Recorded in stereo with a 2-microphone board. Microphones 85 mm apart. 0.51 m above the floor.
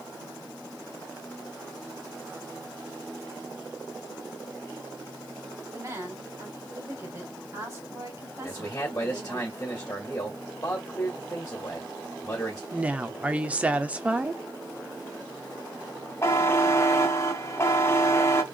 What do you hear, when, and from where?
5.7 s a woman speaking: 35° right (ahead or behind), 2.5 m
8.4 s a man speaking: 30° left (ahead or behind), 1.9 m
12.7 s a woman speaking: 15° right (ahead or behind), 0.7 m
16.2 s a buzzer: 30° left (ahead or behind), 0.8 m